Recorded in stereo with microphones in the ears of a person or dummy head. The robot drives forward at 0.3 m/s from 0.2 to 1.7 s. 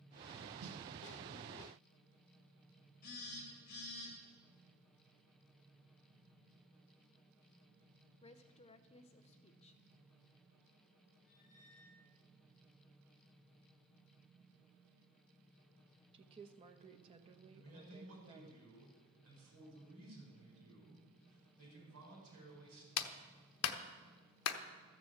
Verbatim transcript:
Risk directness of speech. She kissed Marguerite tenderly and made what they do, and for the reason they do, they can voluntarily stop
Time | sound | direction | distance
0.6 | a snare drum | 75° right (ahead or behind) | 1.2 m
3.0 | a phone buzzing | 50° left (ahead or behind) | 3 m
8.2 | a woman speaking | 30° left (ahead or behind) | 0.7 m
11.2 | a squeak | 65° right (ahead or behind) | 7.5 m
16.1 | a woman speaking | 30° right (ahead or behind) | 1.1 m
17.5 | a man speaking | 90° right | 5 m
23.0 | a clap | 70° left (ahead or behind) | 0.8 m